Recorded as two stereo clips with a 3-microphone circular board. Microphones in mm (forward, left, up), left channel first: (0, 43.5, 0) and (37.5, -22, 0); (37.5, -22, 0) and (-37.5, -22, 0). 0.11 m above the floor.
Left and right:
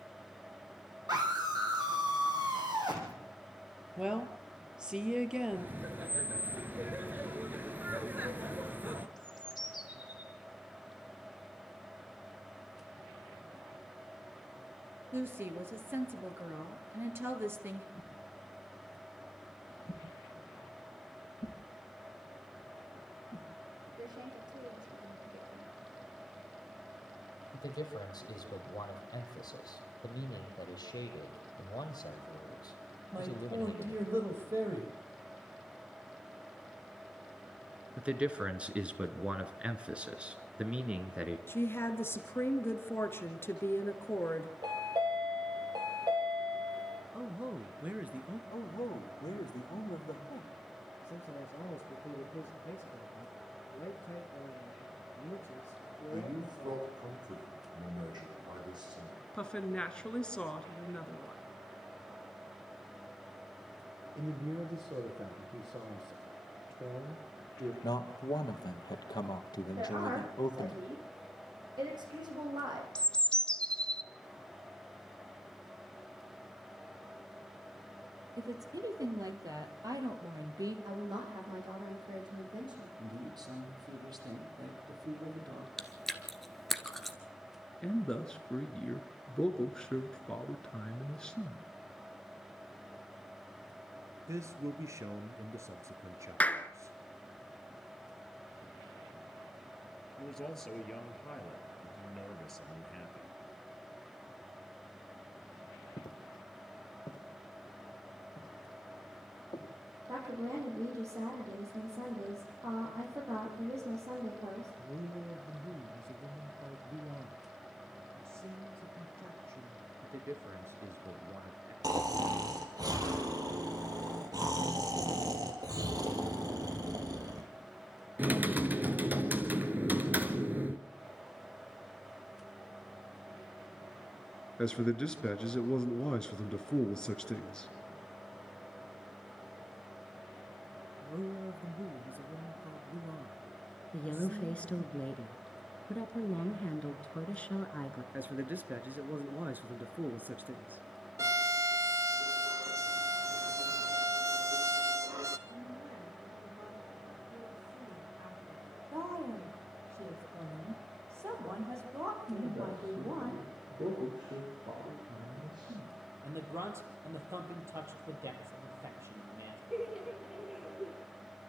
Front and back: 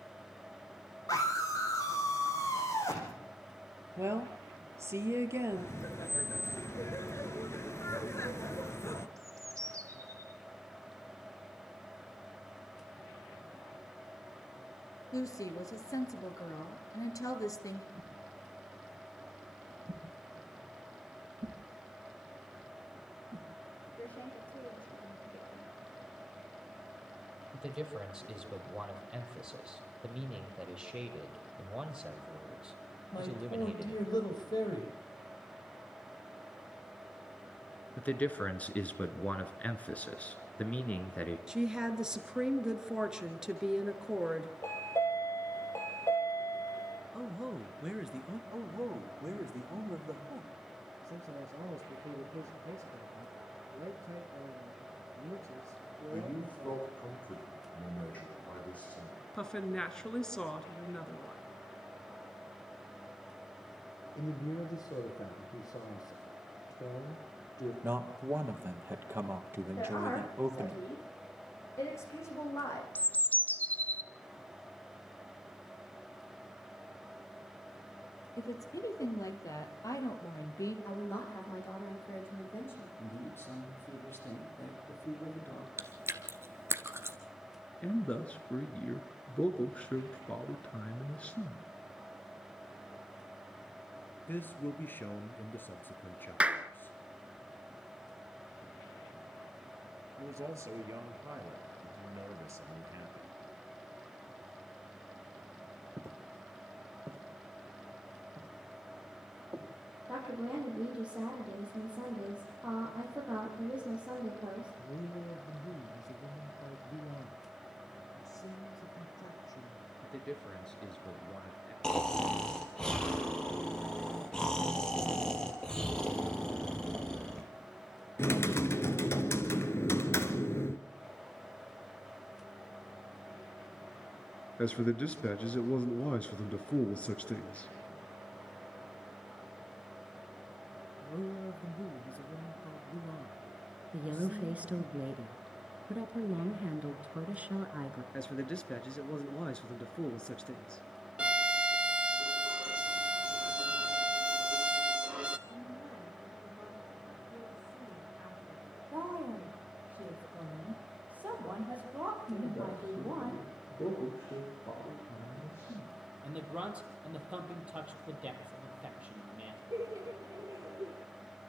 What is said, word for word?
Well, see you again. Lucy was a sensible girl, and until this thing... The difference is but one of emphasis. The meaning that is shaded in one set of words is illuminated. My poor dear little fairy. The difference is but one of emphasis. The meaning that it... She had the supreme good fortune to be in accord. Oh ho, where is the oh oh ho, where is the owner of the home? Simpson has almost completed his high school. Right type of matrix. The youth felt comfort no measure by this sin. Puffin naturally sought another one. In the view of the soda fountain, he saw himself. Not one of them had come up to enjoy the opening. Inexcusable lies. If it's anything like that, I don't mind being. I will not have my daughter encourage an adventure. Indeed, some fevers think that the fever of the dog. And thus, for a year, Bobo served Father Time and his son. This will be shown in the subsequent chapters. He was also a young pilot, nervous and unhappy. Doctor Brandon read you Saturdays and Sundays. Ah, uh, I forgot, there is no Sunday post. The leader of the moon is a woman called Leon. It seems a contraction. The difference is but one of As for the dispatches, it wasn't wise for them to fool with such things. The yellow-faced old lady put up her long-handled tortoiseshell eyeglass. As for the dispatches, it wasn't wise for them to fool with such things. Brian, she exclaimed, someone has brought me my D one. And the grunt and the thumping touched the depths of affection in the man.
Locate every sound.
1.1 s a scream: 40° right, 6.5 m; by 3.1 s 50° right, 7 m
4.0 s a woman speaking: 135° right, 2.5 m
5.5 s laughter: 15° right, 1.5 m
9.2 s a bird: 135° left, 2 m
15.1 s a woman speaking: 10° right, 2 m
17.9 s a whoosh: 150° left, 2.5 m
24.0 s a woman speaking: 70° right, 4.5 m
27.5 s a man speaking: 100° left, 3 m
33.1 s a man speaking: 10° right, 5 m
38.0 s a man speaking: 20° right, 1.5 m
41.5 s a woman speaking: 105° left, 1.7 m
44.6 s a chime: 50° right, 4 m
47.1 s a man speaking: 105° right, 1.2 m
48.5 s a man speaking: 135° left, 3 m
51.0 s a man speaking: 165° left, 1.7 m
56.1 s a man speaking: 70° right, 6.5 m
59.3 s a woman speaking: 65° left, 1.7 m
64.2 s a man speaking: 20° right, 3 m
67.8 s a man speaking: 120° left, 2.5 m
69.8 s a woman speaking: 50° right, 6 m
73.0 s a bird: 50° left, 0.7 m
78.4 s a woman speaking: 35° right, 2.5 m
80.8 s a woman speaking: 60° right, 6.5 m
83.0 s a man speaking: 60° right, 4.5 m
85.8 s chewing: 155° right, 1.4 m
87.8 s a man speaking: 50° left, 1.4 m
94.3 s a man speaking: 50° right, 1.4 m
96.4 s a clap: 140° left, 0.9 m
100.2 s a man speaking: 160° right, 2.5 m
106.0 s footsteps: 125° left, 1.3 m; by 109.8 s 120° left, 3.5 m
110.1 s a woman speaking: 105° right, 5 m
114.8 s a man speaking: 10° right, 1.9 m
120.0 s a man speaking: 75° right, 1.5 m
121.8 s snoring: 80° right, 3 m
128.2 s typing on a keyboard: 15° right, 1.3 m
134.6 s a man speaking: 50° left, 1.4 m
141.0 s a man speaking: 45° right, 1.3 m
143.9 s a woman speaking: 155° left, 1.1 m
148.1 s a man speaking: 55° right, 1.1 m
151.2 s a violin: 105° right, 0.7 m
155.5 s a woman speaking: 85° right, 5 m
158.9 s a woman speaking: 110° right, 5.5 m
162.3 s a man speaking: 55° right, 6 m
166.2 s a man speaking: 110° right, 3.5 m
169.7 s laughter: 140° right, 2.5 m